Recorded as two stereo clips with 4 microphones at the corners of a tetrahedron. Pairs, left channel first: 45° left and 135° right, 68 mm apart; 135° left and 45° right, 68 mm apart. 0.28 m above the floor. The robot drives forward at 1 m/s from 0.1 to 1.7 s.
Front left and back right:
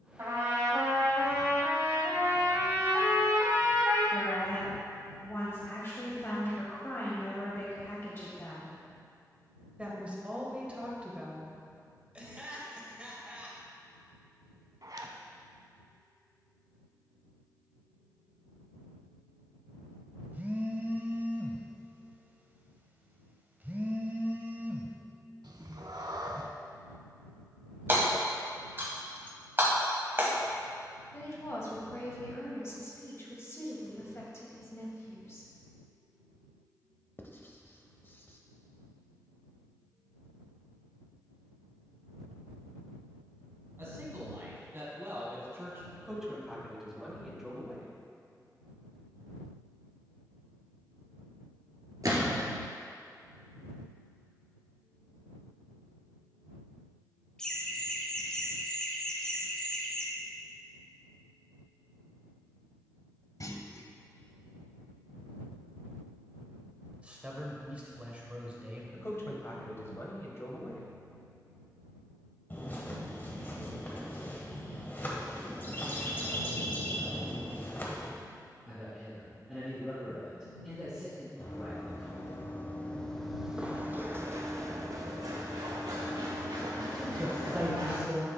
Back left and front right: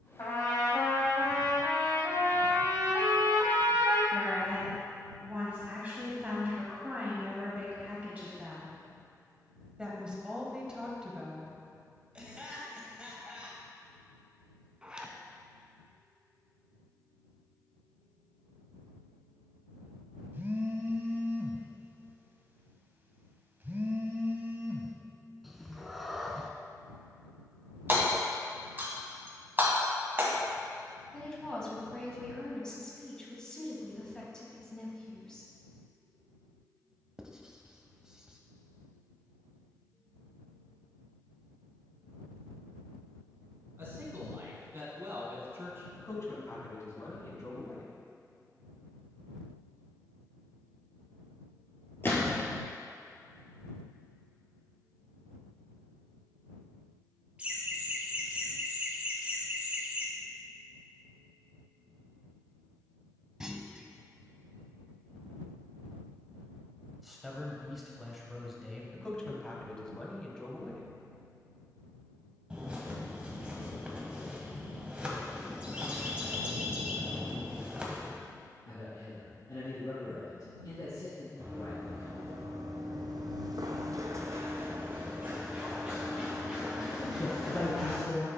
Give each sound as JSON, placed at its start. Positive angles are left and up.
{"t": 0.2, "sound": "a trumpet", "azimuth_deg": 175, "distance_m": 2.0}
{"t": 4.1, "sound": "a woman speaking", "azimuth_deg": 10, "distance_m": 1.2}
{"t": 9.8, "sound": "a woman speaking", "azimuth_deg": -100, "distance_m": 1.3}
{"t": 12.2, "sound": "laughter", "azimuth_deg": -90, "distance_m": 1.5}
{"t": 14.8, "sound": "a zipper", "azimuth_deg": -120, "distance_m": 0.7}
{"t": 20.3, "sound": "a phone buzzing", "azimuth_deg": -85, "distance_m": 0.8}
{"t": 25.4, "sound": "a cat meowing", "azimuth_deg": -135, "distance_m": 0.6}
{"t": 27.9, "sound": "hammering", "azimuth_deg": -90, "distance_m": 1.5}
{"t": 31.1, "sound": "a woman speaking", "azimuth_deg": 60, "distance_m": 1.9}
{"t": 37.2, "sound": "writing", "azimuth_deg": 25, "distance_m": 0.7}
{"t": 43.8, "sound": "a man speaking", "azimuth_deg": -90, "distance_m": 2.0}
{"t": 46.0, "sound": "a man speaking", "azimuth_deg": 140, "distance_m": 2.0}
{"t": 52.0, "sound": "a gunshot", "azimuth_deg": -170, "distance_m": 1.6}
{"t": 57.4, "sound": "laughter", "azimuth_deg": -20, "distance_m": 1.1}
{"t": 63.4, "sound": "a clunk", "azimuth_deg": 35, "distance_m": 0.6}
{"t": 67.0, "sound": "a man speaking", "azimuth_deg": -125, "distance_m": 1.1}
{"t": 68.9, "sound": "a man speaking", "azimuth_deg": 60, "distance_m": 1.4}
{"t": 72.5, "sound": "a bird", "azimuth_deg": 15, "distance_m": 1.3}
{"t": 78.7, "sound": "a man speaking", "azimuth_deg": 125, "distance_m": 3.0}
{"t": 81.4, "sound": "running footsteps", "azimuth_deg": 0, "distance_m": 1.6}
{"t": 87.0, "sound": "a woman speaking", "azimuth_deg": 165, "distance_m": 1.5}